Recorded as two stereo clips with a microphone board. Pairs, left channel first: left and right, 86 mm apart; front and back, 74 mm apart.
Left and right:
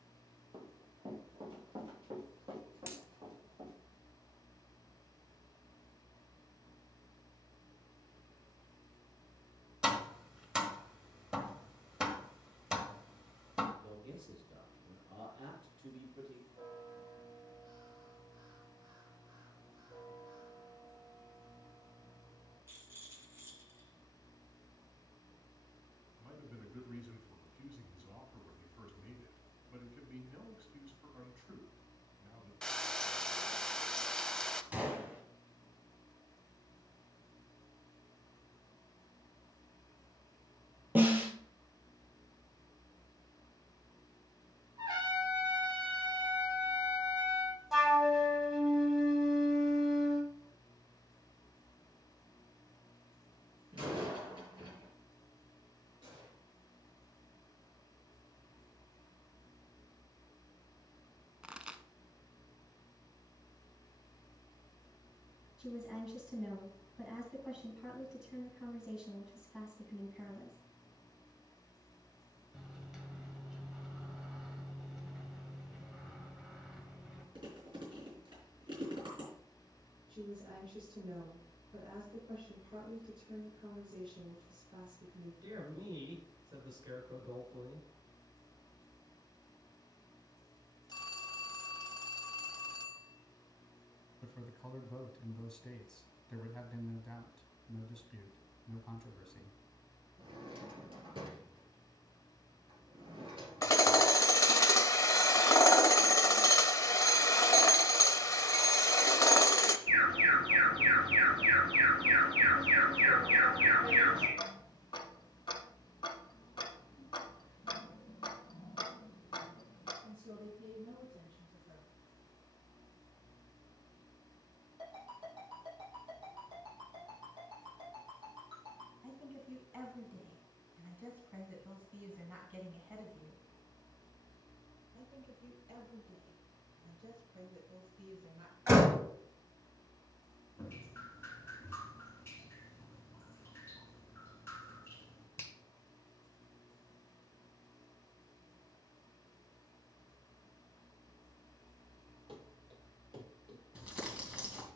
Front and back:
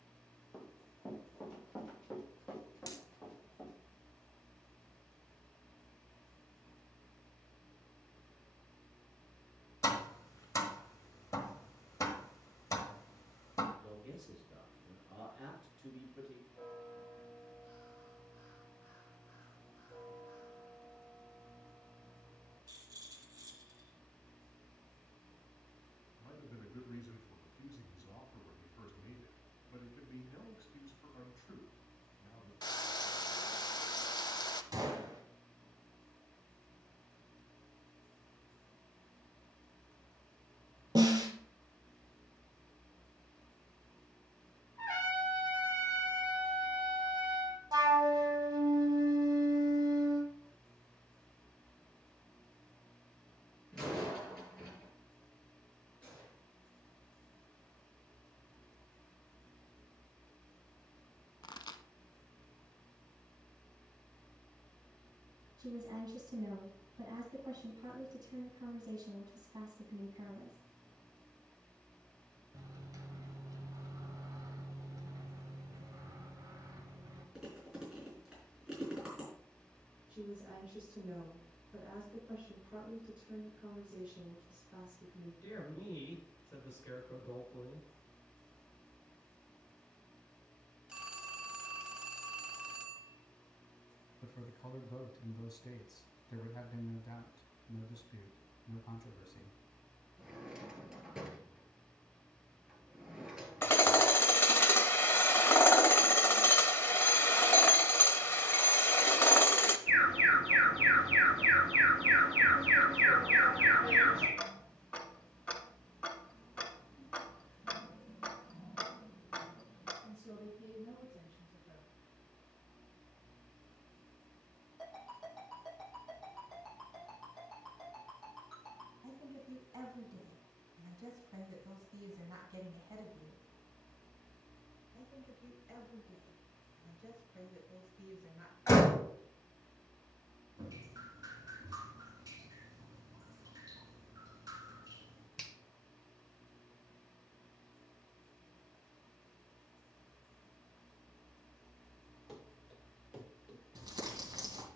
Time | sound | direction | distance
0.5 | running footsteps | 80° right | 4 m
2.9 | a dropped coin | 35° right | 0.9 m
9.8 | tapping | 15° right | 1.3 m
13.8 | a man speaking | 95° right | 4.5 m
16.5 | a bell | 60° right | 5.5 m
22.7 | a rattle | 150° right | 2.5 m
26.2 | a man speaking | 40° right | 2 m
32.6 | frying | 10° left | 0.6 m
34.7 | a gunshot | 160° right | 1.7 m
41.0 | a snare drum | 160° right | 1.7 m
44.8 | a trumpet | 60° right | 4 m
47.7 | a flute | straight behind | 1.5 m
53.7 | a door slam | 80° right | 5.5 m
56.0 | a gunshot | 75° right | 5 m
61.4 | a pop | 10° right | 0.5 m
65.6 | a woman speaking | 175° right | 2.5 m
72.5 | a microwave | 175° right | 1.6 m
77.3 | chewing | 100° right | 4.5 m
80.1 | a woman speaking | 105° right | 4.5 m
85.4 | a man speaking | 60° right | 4.5 m
90.9 | a phone ringing | 100° left | 1.4 m
94.2 | a man speaking | 5° left | 1.6 m
100.2 | a drawer | 100° right | 1.8 m
103.6 | hammering | 50° left | 0.5 m
109.9 | an alarm | 100° right | 4.5 m
114.4 | ticking | 75° left | 1.2 m
120.0 | a woman speaking | 70° right | 5 m
124.8 | a ringtone | 85° right | 5 m
129.0 | a woman speaking | 155° right | 3 m
134.9 | a woman speaking | 100° right | 5 m
138.7 | a door slam | 40° right | 1.8 m
140.6 | dripping | 150° left | 1.6 m
145.4 | a finger snap | 70° left | 1.0 m
152.3 | running footsteps | 95° right | 3.5 m
153.8 | crumpling | 170° right | 2.5 m